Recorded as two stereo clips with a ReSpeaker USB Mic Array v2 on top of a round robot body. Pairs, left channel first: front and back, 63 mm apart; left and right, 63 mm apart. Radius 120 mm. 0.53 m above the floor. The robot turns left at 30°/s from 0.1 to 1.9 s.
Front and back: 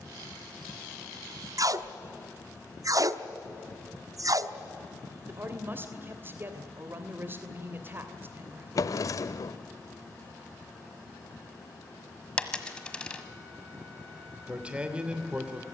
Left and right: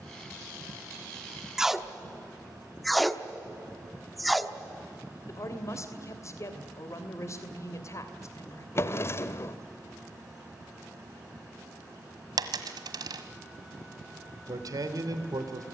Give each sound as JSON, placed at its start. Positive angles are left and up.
{"t": 1.6, "sound": "tape being pulled", "azimuth_deg": -175, "distance_m": 1.1}
{"t": 5.3, "sound": "a woman speaking", "azimuth_deg": 125, "distance_m": 3.0}
{"t": 8.8, "sound": "a drawer", "azimuth_deg": 35, "distance_m": 0.8}
{"t": 12.4, "sound": "a dropped coin", "azimuth_deg": -75, "distance_m": 1.3}
{"t": 14.5, "sound": "a man speaking", "azimuth_deg": -105, "distance_m": 2.5}